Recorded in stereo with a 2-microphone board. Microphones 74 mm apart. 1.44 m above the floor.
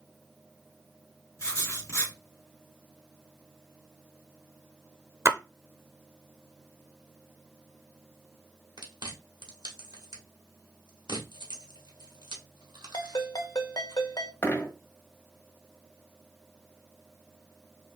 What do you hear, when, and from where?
1.4 s writing: 40° left (ahead or behind), 1.7 m
5.2 s a splash: 40° right (ahead or behind), 0.6 m
8.8 s chewing: 85° right, 1.6 m
12.9 s a ringtone: 70° left (ahead or behind), 1.0 m
14.4 s a dropped coin: 30° left (ahead or behind), 1.4 m